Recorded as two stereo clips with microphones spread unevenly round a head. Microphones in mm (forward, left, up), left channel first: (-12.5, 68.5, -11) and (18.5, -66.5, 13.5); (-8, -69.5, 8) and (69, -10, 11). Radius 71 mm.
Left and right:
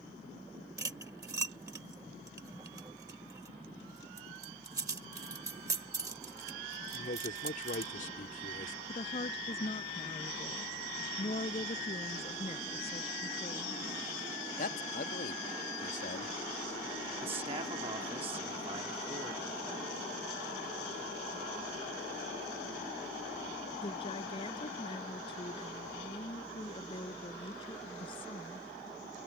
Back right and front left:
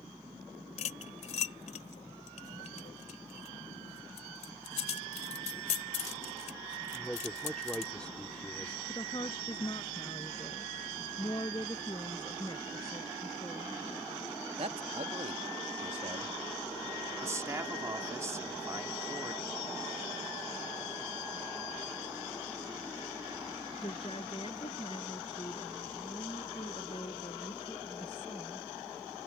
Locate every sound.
0.8 s cutlery clinking: 145° right
6.9 s a man speaking: 135° left
8.9 s a woman speaking: 155° left
14.6 s a man speaking: 80° left
17.2 s a man speaking: 20° right
23.8 s a woman speaking: 160° left